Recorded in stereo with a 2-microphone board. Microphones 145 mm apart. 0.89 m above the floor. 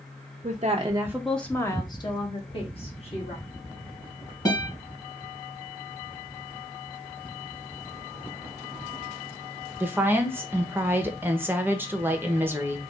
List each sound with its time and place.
0.4 s a woman speaking: 55° right (ahead or behind), 0.6 m; by 3.5 s 45° left (ahead or behind), 1.8 m
4.5 s a guitar: 25° left (ahead or behind), 1.7 m
9.8 s a woman speaking: 15° right (ahead or behind), 0.7 m